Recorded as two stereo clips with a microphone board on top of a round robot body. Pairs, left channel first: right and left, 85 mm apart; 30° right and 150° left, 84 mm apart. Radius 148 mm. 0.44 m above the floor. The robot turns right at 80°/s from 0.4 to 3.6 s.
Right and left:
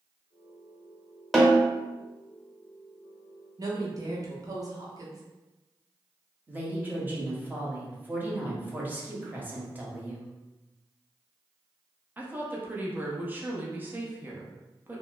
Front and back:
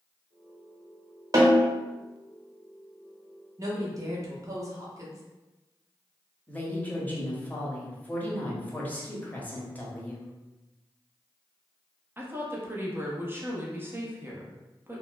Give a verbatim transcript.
Nobody dared to oppose Hopkins. I thought the pretty bird would surely be safe here. But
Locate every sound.
1.3 s a snare drum: straight behind, 0.9 m; by 1.7 s 150° right, 0.9 m
3.6 s a woman speaking: 115° left, 1.0 m
6.5 s a woman speaking: 30° left, 0.9 m
12.2 s a woman speaking: 130° left, 0.8 m